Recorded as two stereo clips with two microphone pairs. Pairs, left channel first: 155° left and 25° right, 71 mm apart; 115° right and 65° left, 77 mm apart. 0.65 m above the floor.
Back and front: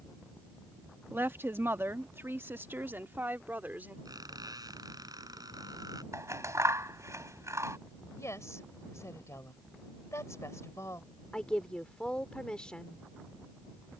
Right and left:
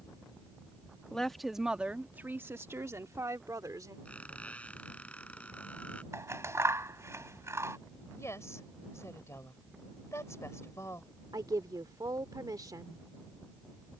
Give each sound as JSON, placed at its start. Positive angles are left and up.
{"t": 1.1, "sound": "a woman speaking", "azimuth_deg": -45}
{"t": 4.0, "sound": "a squeak", "azimuth_deg": -40}
{"t": 6.1, "sound": "scissors", "azimuth_deg": 15}
{"t": 8.2, "sound": "a woman speaking", "azimuth_deg": -160}
{"t": 11.3, "sound": "a woman speaking", "azimuth_deg": 80}